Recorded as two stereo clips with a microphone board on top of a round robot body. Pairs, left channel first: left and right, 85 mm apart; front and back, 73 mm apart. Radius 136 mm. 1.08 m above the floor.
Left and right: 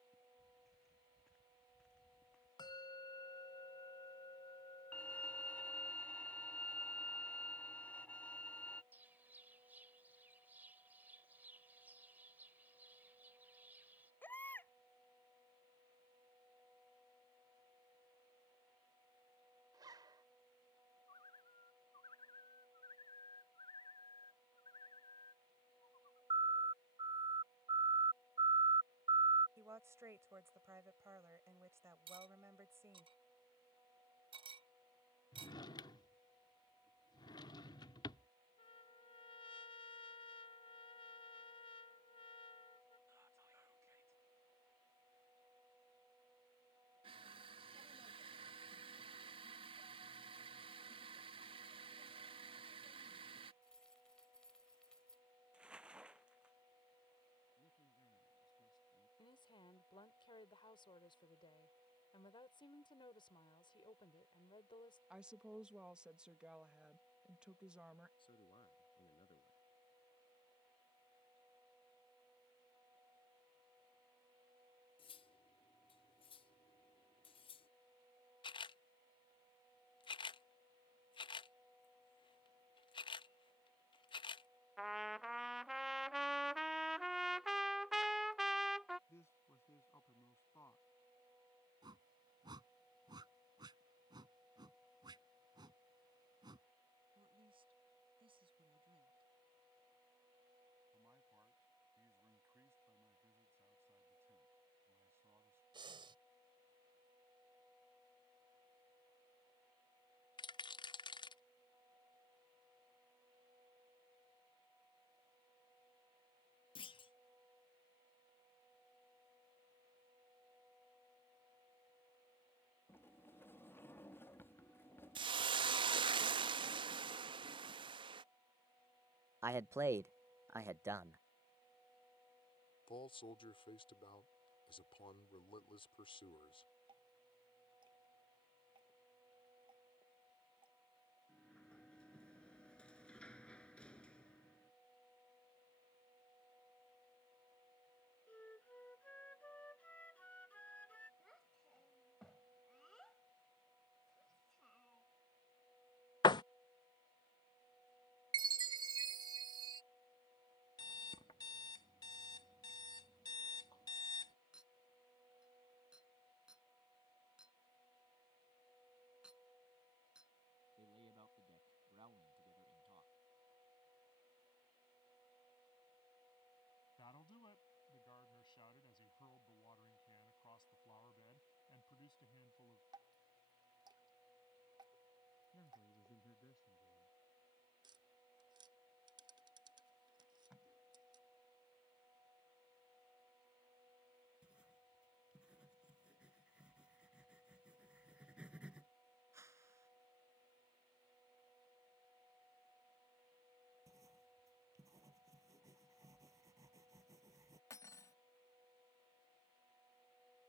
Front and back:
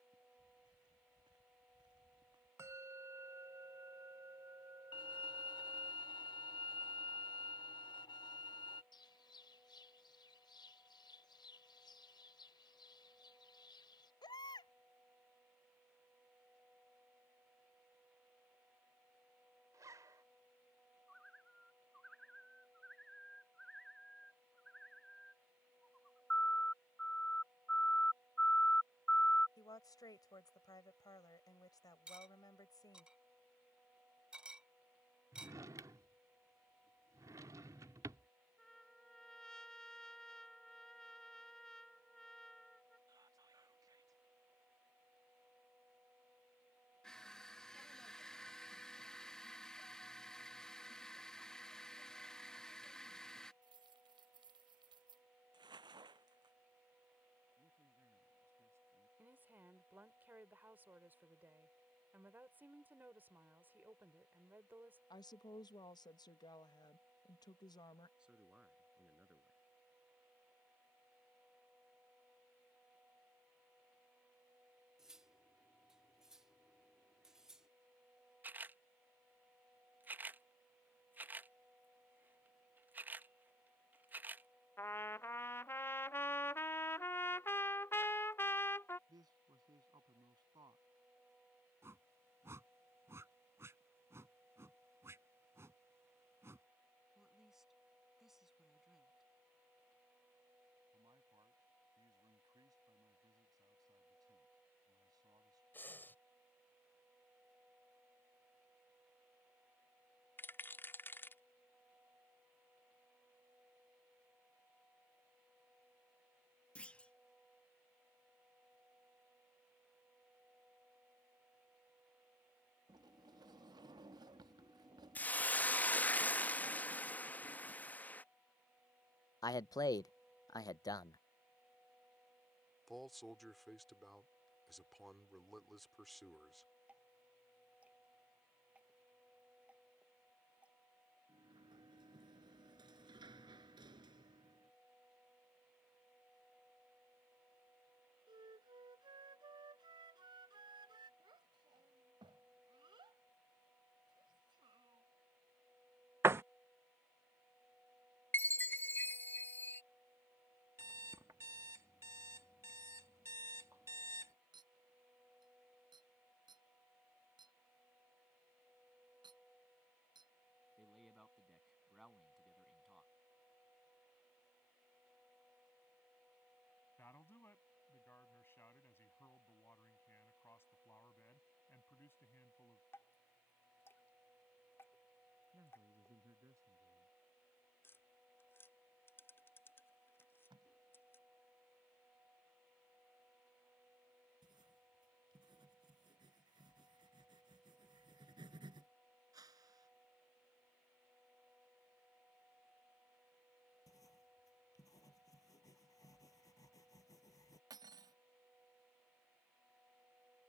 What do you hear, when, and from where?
0.1 s footsteps: straight behind; by 2.5 s 170° left
2.6 s a bell: 125° left
4.9 s a violin: 15° left
8.9 s a bird: 20° right
14.2 s a baby crying: 20° left
19.7 s a zipper: 135° right
21.1 s a bird: 85° left
26.3 s a siren: 75° right; by 29.5 s 80° right
29.6 s a woman speaking: 30° right
32.1 s cutlery clinking: 100° right
35.3 s a drawer: 130° left
38.6 s a trumpet: 85° left
43.1 s whispering: 145° right
47.0 s crushing: 80° right
53.6 s keys jangling: 170° left
55.5 s crumpling: 170° right
57.6 s a man speaking: 125° left
59.2 s a woman speaking: 115° left
65.1 s a woman speaking: 10° right
68.2 s a man speaking: 105° left
75.0 s cutlery clinking: 95° left
78.4 s a camera shutter: 115° left
84.8 s a trumpet: 5° right
89.1 s a man speaking: 150° left
91.8 s a whoosh: 125° right
97.2 s a woman speaking: 95° right
100.9 s a man speaking: 150° right
105.7 s breathing: 65° right
110.4 s a rattle: 65° left
116.8 s a clunk: 75° left
122.9 s a sliding door: 155° left
125.2 s a hiss: 70° right
129.4 s a man speaking: 30° right
132.9 s a man speaking: 90° left
136.9 s dripping: 110° right
141.3 s a sliding door: 170° left
148.3 s a flute: 165° left
151.2 s a child speaking: 175° left
156.2 s a door slam: 125° left
158.3 s a chime: 55° right
160.8 s an alarm clock: 125° left
164.5 s a clink: 170° right
170.8 s a man speaking: 90° right
177.0 s a man speaking: 60° left
182.9 s dripping: 55° right
185.5 s a man speaking: 135° left
187.8 s tapping: 60° right
190.2 s tape being pulled: 175° right
194.4 s writing: 170° right
199.3 s a whoosh: 150° right
203.9 s writing: 40° right
207.7 s cutlery clinking: 145° left